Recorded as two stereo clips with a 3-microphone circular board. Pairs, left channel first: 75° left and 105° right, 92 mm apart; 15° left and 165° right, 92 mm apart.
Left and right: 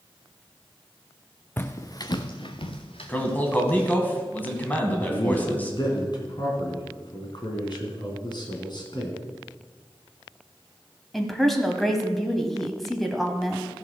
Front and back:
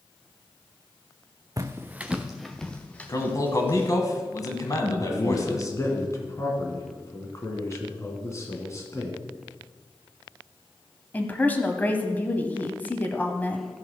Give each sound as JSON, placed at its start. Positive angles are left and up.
{"t": 1.6, "sound": "footsteps", "azimuth_deg": 145, "distance_m": 0.8}
{"t": 3.1, "sound": "a man speaking", "azimuth_deg": 15, "distance_m": 1.9}
{"t": 5.0, "sound": "a man speaking", "azimuth_deg": 65, "distance_m": 2.5}
{"t": 11.1, "sound": "a woman speaking", "azimuth_deg": -5, "distance_m": 1.1}